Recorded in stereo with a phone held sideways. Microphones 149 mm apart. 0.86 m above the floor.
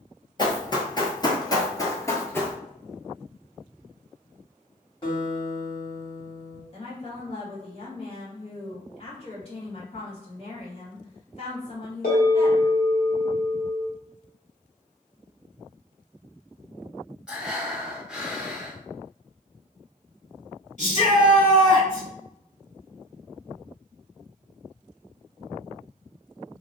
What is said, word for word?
Then I fell in love with a young man who, after obtaining my promise to marry him, found someone who looked better.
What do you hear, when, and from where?
0.4 s running footsteps: 30° left (ahead or behind), 1.1 m; by 2.5 s 15° left (ahead or behind), 1.0 m
5.0 s a guitar: 35° left (ahead or behind), 1.5 m
6.7 s a woman speaking: 45° left (ahead or behind), 1.5 m
12.0 s a bell: 80° left, 1.4 m
17.3 s breathing: 5° right (ahead or behind), 0.7 m
20.8 s a shout: 60° left (ahead or behind), 1.8 m